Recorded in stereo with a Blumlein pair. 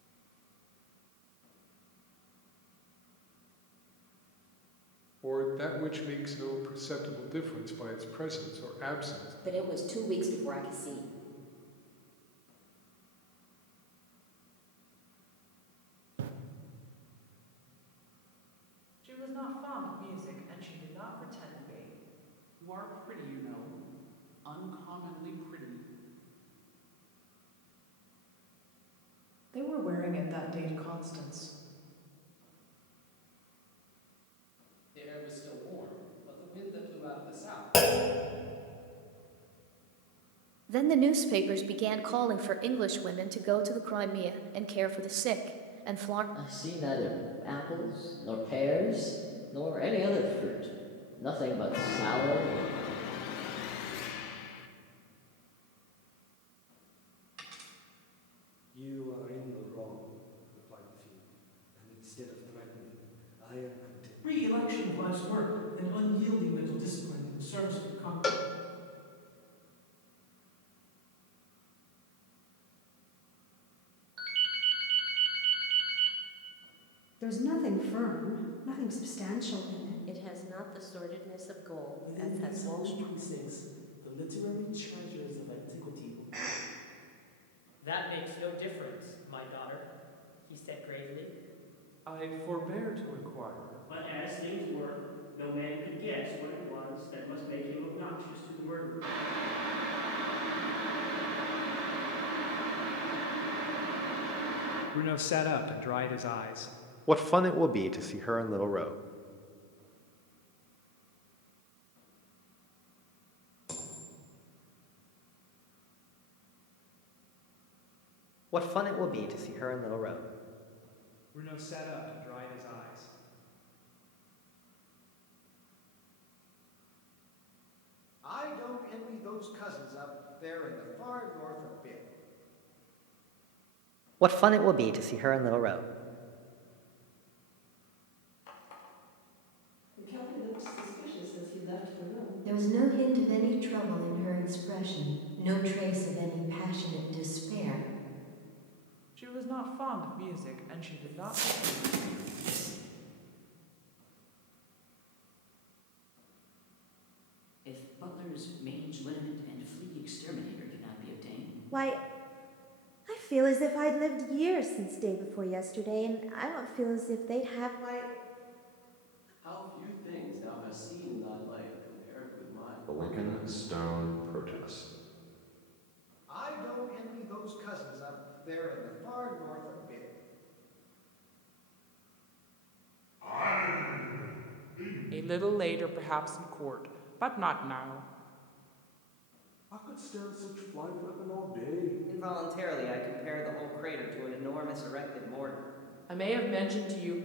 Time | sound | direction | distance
5.2 | a man speaking | 5° left | 1.6 m
9.4 | a woman speaking | 5° right | 3 m
16.2 | breathing | 60° right | 0.6 m
19.0 | a woman speaking | 20° right | 3.5 m
22.6 | a woman speaking | 50° right | 2.5 m
29.5 | a woman speaking | 25° right | 3 m
34.9 | a man speaking | 40° left | 3.5 m
37.7 | a clunk | 15° left | 1.6 m
40.7 | a woman speaking | 40° right | 0.7 m
46.3 | a man speaking | 15° left | 1.5 m
51.7 | a chime | 45° left | 0.7 m
57.4 | a dropped coin | 35° right | 3.5 m
58.7 | a man speaking | 15° left | 2 m
64.2 | a man speaking | 60° left | 4.5 m
68.2 | a cowbell | 20° left | 1.0 m
74.2 | a ringtone | 30° right | 1.7 m
77.2 | a woman speaking | 25° left | 1.6 m
80.1 | a woman speaking | 5° left | 1.7 m
82.0 | a woman speaking | 65° left | 2 m
86.3 | a cough | 30° right | 1.3 m
87.8 | a woman speaking | 65° left | 1.3 m
92.1 | a man speaking | 20° right | 2.0 m
93.9 | a man speaking | 65° left | 4 m
99.0 | boiling | 50° right | 2.5 m
104.9 | a man speaking | 55° left | 0.6 m
107.1 | a man speaking | straight ahead | 0.6 m
113.7 | a dropped coin | 10° left | 2.5 m
118.5 | a man speaking | 30° left | 1.0 m
121.3 | a man speaking | 40° left | 1.4 m
128.2 | a man speaking | 25° left | 2 m
134.2 | a man speaking | 35° right | 0.5 m
138.5 | a running tap | 50° left | 1.7 m
140.0 | a woman speaking | 70° left | 3.5 m
142.4 | a woman speaking | 55° right | 2.5 m
149.2 | a woman speaking | 20° right | 1.6 m
151.1 | tape being pulled | 55° right | 1.1 m
157.7 | a man speaking | 45° left | 2.5 m
161.7 | a woman speaking | 10° right | 0.6 m
167.8 | a woman speaking | 5° left | 2 m
169.4 | a man speaking | 60° left | 3.5 m
172.9 | a man speaking | 25° right | 1.8 m
176.3 | a man speaking | 20° left | 2.5 m
183.2 | singing | 65° left | 4 m
185.1 | a woman speaking | 10° right | 0.8 m
189.7 | a man speaking | 25° left | 1.8 m
192.1 | a man speaking | 15° left | 2 m
196.1 | a woman speaking | 5° right | 1.9 m